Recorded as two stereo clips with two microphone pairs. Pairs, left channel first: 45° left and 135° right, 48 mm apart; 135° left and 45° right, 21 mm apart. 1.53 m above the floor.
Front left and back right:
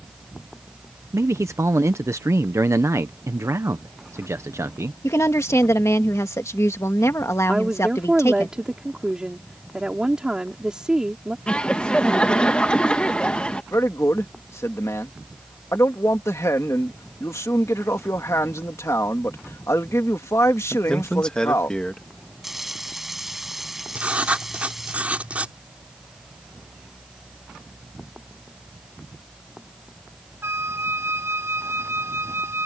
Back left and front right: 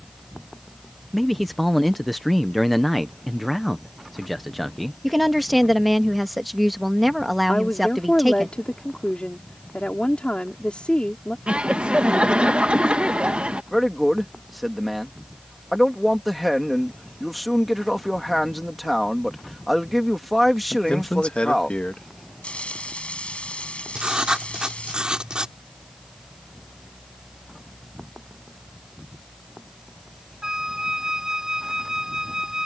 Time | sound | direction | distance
1.1 | a man speaking | 140° right | ?
5.0 | a woman speaking | 45° left | ?
7.5 | a woman speaking | 150° left | ?
11.5 | laughter | 25° right | ?
13.7 | a man speaking | 45° left | ?
20.7 | a man speaking | 120° left | ?
22.4 | frying | 140° left | ?
23.9 | writing | 80° right | ?
30.4 | a flute | 110° right | ?